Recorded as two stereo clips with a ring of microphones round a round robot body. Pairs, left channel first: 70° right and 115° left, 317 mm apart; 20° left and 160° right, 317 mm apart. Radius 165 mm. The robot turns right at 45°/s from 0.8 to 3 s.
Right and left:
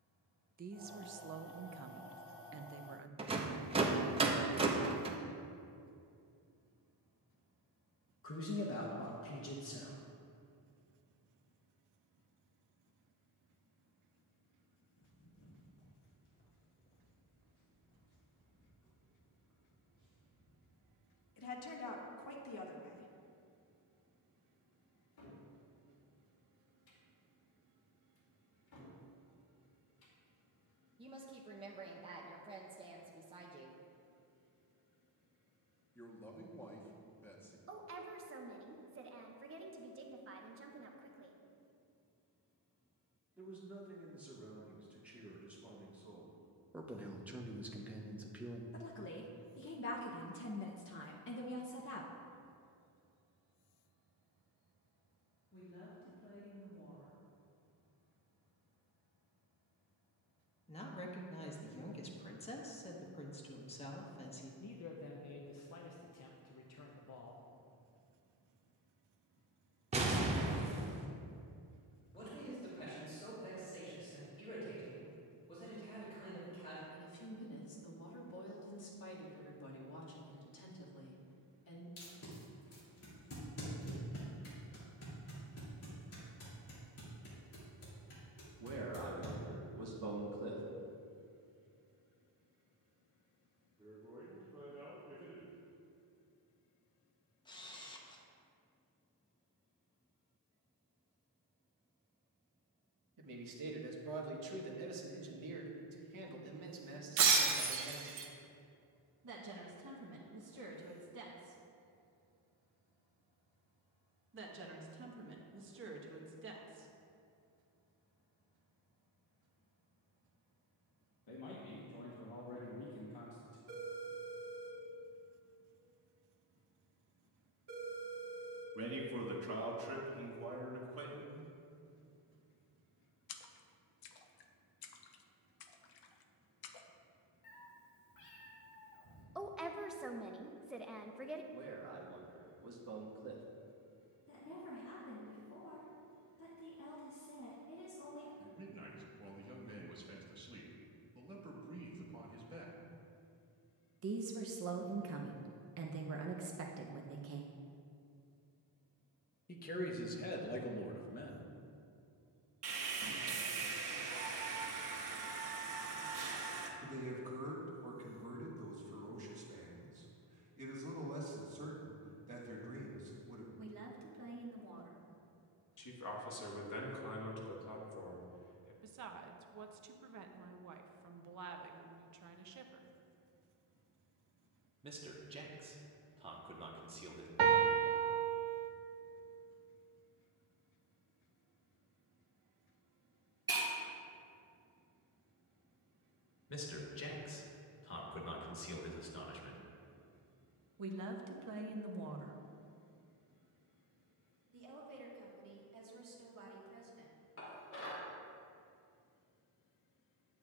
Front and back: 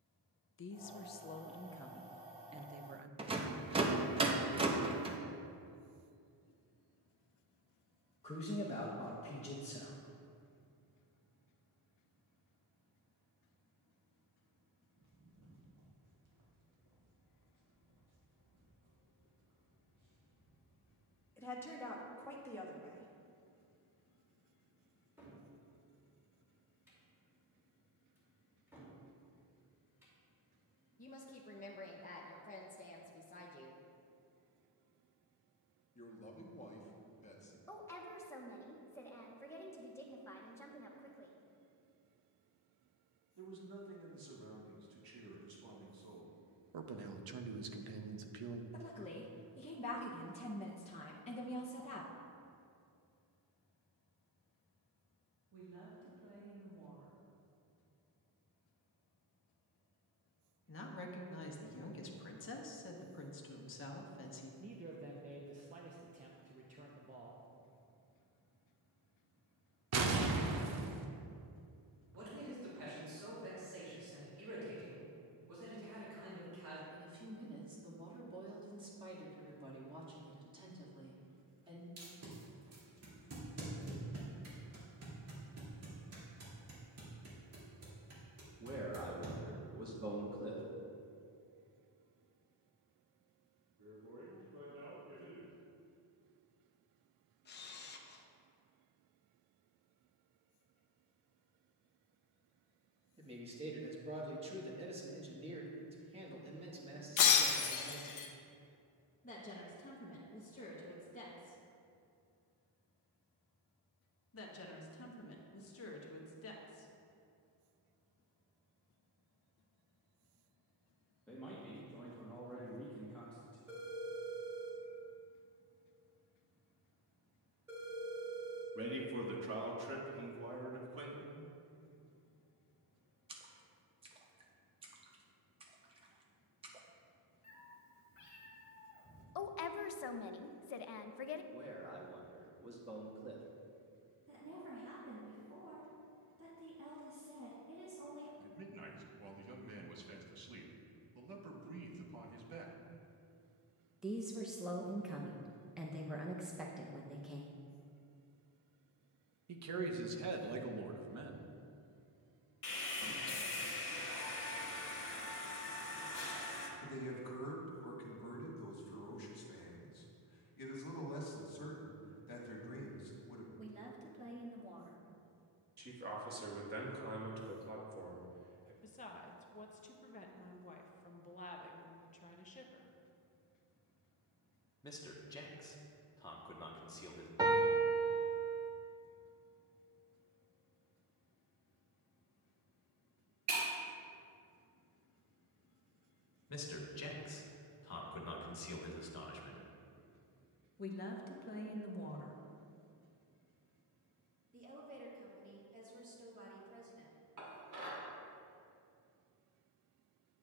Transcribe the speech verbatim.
These were slow in coming, and they were unpredictable. Cruising about on Puget Sound. It had turned out quite the other way. You must keep remembering that your friend stands beside you. Your loving wife, Betsy. Oh, ever so many, said Anne, forgetting to be dignified and jumping up quickly. There was nothing in the surroundings to cheer a desponding soul. Urpinell turned to his companions, appealing. But luckily, he came back again in ten minutes' time, and then we all set out. We love to play in the water. Not recognize the youngest princess, said the prince to himself as he... Neither of them made the slightest attempt to return the ball. What made his depression so vexatious and irritating was that it had a kind of cat. In a few minutes, the water boiled in spite of everybody watching it attentively, and... Where, I wonder, was Bone Cliff? We're going to find out if it is. It may be stated as broadly true that Edison engineered to handle immense masses of energy. That generous temperament was stirred to its depths. That generous temperament was stirred to its depths. They might be joined to an already weak and constituted. Ready for the trial trip? Inquired Quentin. Oh, ever so many, said Anne, forgetting. Where, I wonder, was Bone Cliff? That never happened before. But the eldest said it is only. At midnight, while the young man was fast asleep, the leopard breathed upon his back. These were slow in coming, and they were unexpected when they came. He carries his head like a lord of men. Could they have curbed or converted those ferocious fangs? It is little less than certain that their dreams would have... We love to play in the water. Chief officer would then climb onto the platform. Besides, what's to prevent my wife from blabbing when we try to ship her? Mister Jenks, Tom could not conceal his... Mister Jenks, Tom could not conceal his astonishment. We love to play in the water. The elevator company has Risto Body president.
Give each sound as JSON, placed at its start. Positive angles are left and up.
{"t": 0.6, "sound": "a woman speaking", "azimuth_deg": 60, "distance_m": 0.5}
{"t": 3.2, "sound": "a rattle", "azimuth_deg": 155, "distance_m": 0.7}
{"t": 8.2, "sound": "a man speaking", "azimuth_deg": -40, "distance_m": 0.9}
{"t": 15.0, "sound": "footsteps", "azimuth_deg": -105, "distance_m": 1.9}
{"t": 21.4, "sound": "a woman speaking", "azimuth_deg": -60, "distance_m": 1.3}
{"t": 25.2, "sound": "a cupboard door", "azimuth_deg": -75, "distance_m": 2.5}
{"t": 31.0, "sound": "a woman speaking", "azimuth_deg": 55, "distance_m": 0.7}
{"t": 36.0, "sound": "a man speaking", "azimuth_deg": 5, "distance_m": 0.9}
{"t": 37.7, "sound": "a woman speaking", "azimuth_deg": 100, "distance_m": 1.0}
{"t": 43.4, "sound": "a man speaking", "azimuth_deg": -160, "distance_m": 2.0}
{"t": 46.7, "sound": "a man speaking", "azimuth_deg": -160, "distance_m": 0.8}
{"t": 48.7, "sound": "a woman speaking", "azimuth_deg": -40, "distance_m": 0.7}
{"t": 55.5, "sound": "a woman speaking", "azimuth_deg": -130, "distance_m": 1.5}
{"t": 60.7, "sound": "a woman speaking", "azimuth_deg": -5, "distance_m": 1.0}
{"t": 64.6, "sound": "a man speaking", "azimuth_deg": -95, "distance_m": 0.6}
{"t": 69.9, "sound": "an explosion", "azimuth_deg": 180, "distance_m": 0.6}
{"t": 72.1, "sound": "a man speaking", "azimuth_deg": -140, "distance_m": 2.5}
{"t": 76.9, "sound": "a woman speaking", "azimuth_deg": -80, "distance_m": 1.9}
{"t": 82.0, "sound": "tape being pulled", "azimuth_deg": -115, "distance_m": 2.5}
{"t": 88.6, "sound": "a man speaking", "azimuth_deg": 140, "distance_m": 1.2}
{"t": 93.8, "sound": "a man speaking", "azimuth_deg": -165, "distance_m": 2.5}
{"t": 97.5, "sound": "a camera shutter", "azimuth_deg": 0, "distance_m": 0.8}
{"t": 103.2, "sound": "a man speaking", "azimuth_deg": 130, "distance_m": 1.3}
{"t": 107.2, "sound": "breaking glass", "azimuth_deg": 60, "distance_m": 0.8}
{"t": 109.2, "sound": "a woman speaking", "azimuth_deg": 90, "distance_m": 1.1}
{"t": 114.3, "sound": "a woman speaking", "azimuth_deg": 65, "distance_m": 1.2}
{"t": 121.3, "sound": "a man speaking", "azimuth_deg": -65, "distance_m": 1.1}
{"t": 123.7, "sound": "a phone ringing", "azimuth_deg": 120, "distance_m": 2.0}
{"t": 128.8, "sound": "a man speaking", "azimuth_deg": 155, "distance_m": 1.5}
{"t": 133.3, "sound": "a splash", "azimuth_deg": -85, "distance_m": 0.5}
{"t": 137.4, "sound": "a cat meowing", "azimuth_deg": -40, "distance_m": 1.5}
{"t": 139.3, "sound": "a woman speaking", "azimuth_deg": 25, "distance_m": 0.6}
{"t": 141.5, "sound": "a man speaking", "azimuth_deg": 135, "distance_m": 1.5}
{"t": 144.3, "sound": "a woman speaking", "azimuth_deg": -110, "distance_m": 1.4}
{"t": 148.4, "sound": "a man speaking", "azimuth_deg": -175, "distance_m": 1.3}
{"t": 154.0, "sound": "a woman speaking", "azimuth_deg": 115, "distance_m": 0.7}
{"t": 159.5, "sound": "a man speaking", "azimuth_deg": -130, "distance_m": 0.9}
{"t": 162.6, "sound": "sawing", "azimuth_deg": 70, "distance_m": 1.4}
{"t": 166.8, "sound": "a man speaking", "azimuth_deg": 45, "distance_m": 1.6}
{"t": 173.6, "sound": "a woman speaking", "azimuth_deg": 140, "distance_m": 1.4}
{"t": 175.8, "sound": "a man speaking", "azimuth_deg": -95, "distance_m": 1.5}
{"t": 178.8, "sound": "a woman speaking", "azimuth_deg": 90, "distance_m": 0.6}
{"t": 184.8, "sound": "a man speaking", "azimuth_deg": 80, "distance_m": 0.9}
{"t": 187.4, "sound": "a piano", "azimuth_deg": 125, "distance_m": 0.7}
{"t": 193.5, "sound": "breaking glass", "azimuth_deg": -170, "distance_m": 2.5}
{"t": 196.5, "sound": "a man speaking", "azimuth_deg": -20, "distance_m": 1.3}
{"t": 200.8, "sound": "a woman speaking", "azimuth_deg": 85, "distance_m": 0.9}
{"t": 204.5, "sound": "a woman speaking", "azimuth_deg": 135, "distance_m": 1.7}
{"t": 207.4, "sound": "dishes clattering", "azimuth_deg": -120, "distance_m": 2.0}